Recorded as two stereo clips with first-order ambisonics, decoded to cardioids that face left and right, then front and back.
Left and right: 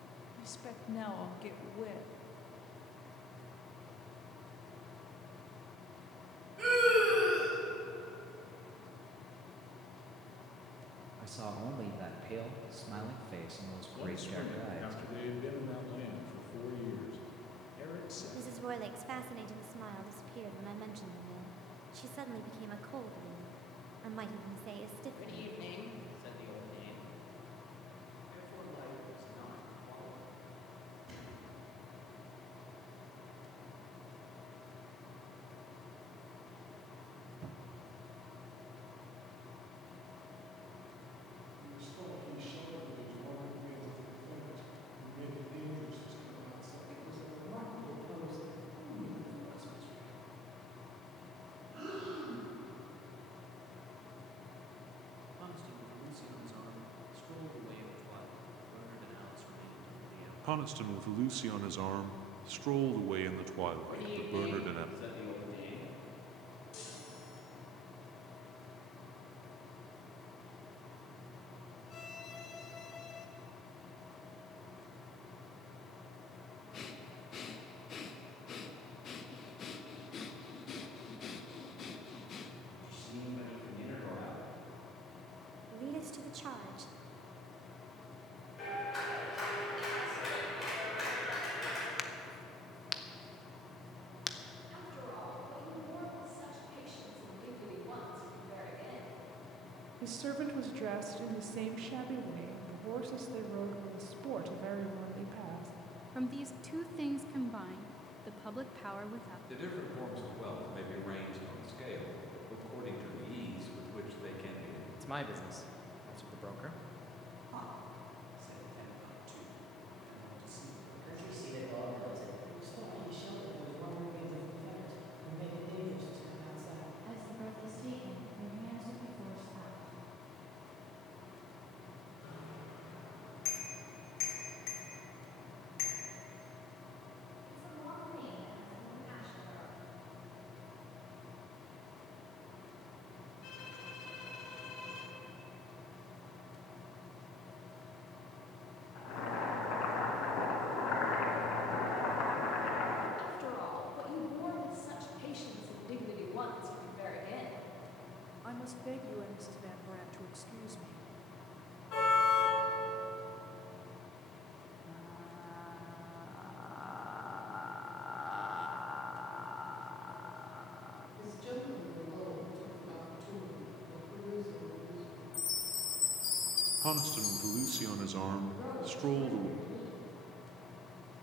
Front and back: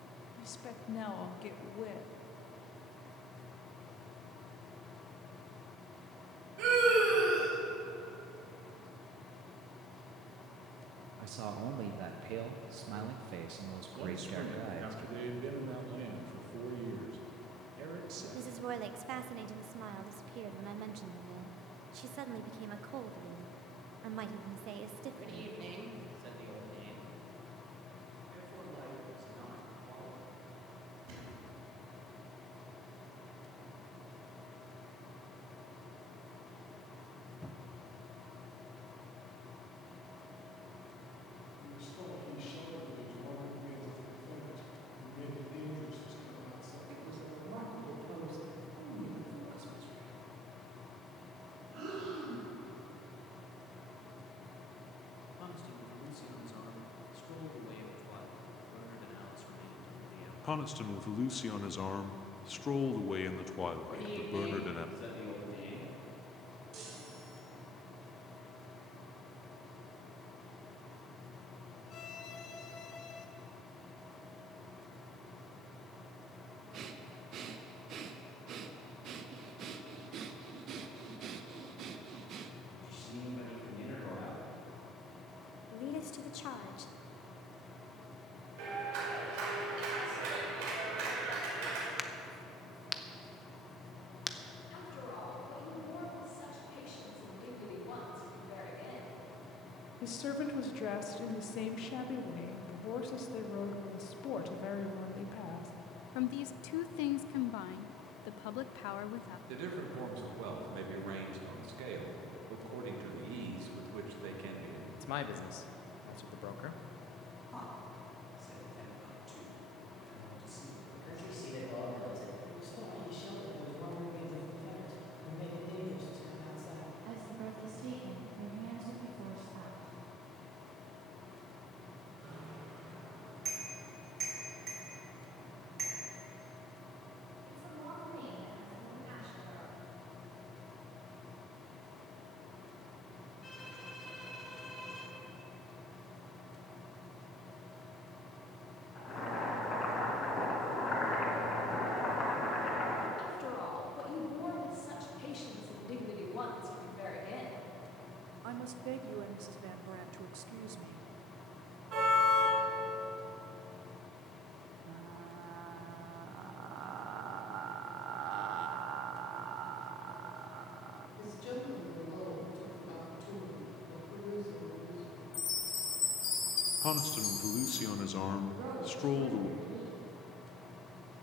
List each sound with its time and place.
0.4 s a woman speaking: 40° left, 0.7 m
6.6 s a scream: 165° right, 2.5 m
11.2 s a man speaking: 155° right, 0.7 m
13.9 s a man speaking: 145° left, 1.7 m
18.3 s a woman speaking: 140° right, 0.7 m
25.1 s a man speaking: 125° left, 2 m
28.3 s a man speaking: 110° left, 3.5 m
31.1 s a thud: 160° right, 4.5 m
37.4 s a cupboard door: 80° right, 0.5 m
41.6 s a man speaking: 45° right, 3.5 m
46.9 s a woman speaking: 170° right, 4 m
51.7 s breathing: 140° right, 4 m
55.4 s a man speaking: 40° right, 1.5 m
60.4 s a man speaking: 70° right, 0.6 m
63.9 s a man speaking: 55° left, 3 m
66.7 s a chime: 130° left, 4.5 m
71.9 s a violin: 35° left, 0.9 m
76.7 s breathing: 145° left, 0.8 m
82.7 s a man speaking: 45° left, 3 m
85.7 s a woman speaking: 35° right, 1.0 m
88.6 s a clap: 165° left, 5.5 m
92.0 s a crack: 50° left, 0.6 m
94.7 s a woman speaking: 25° right, 4.5 m
100.0 s a woman speaking: 45° right, 1.1 m
106.2 s a woman speaking: 5° right, 0.5 m
109.5 s a man speaking: 175° left, 2 m
114.9 s a man speaking: straight ahead, 0.9 m
117.5 s a man speaking: 85° right, 3.5 m
120.9 s a man speaking: 45° right, 5 m
122.5 s a man speaking: 50° right, 3 m
127.0 s a woman speaking: 160° right, 1.7 m
132.2 s a bicycle bell: 120° left, 4 m
137.5 s a woman speaking: 170° right, 6 m
143.4 s a violin: 70° left, 3 m
148.9 s boiling: 60° left, 2.5 m
153.2 s a woman speaking: 55° left, 3 m
158.4 s a woman speaking: 175° right, 0.9 m
161.9 s a car horn: 130° left, 5.5 m
164.8 s frying: 165° left, 0.6 m
171.2 s a woman speaking: 5° left, 5 m
175.3 s a chime: 40° left, 3 m
176.8 s a man speaking: 40° right, 0.8 m
178.5 s a woman speaking: 170° left, 2.5 m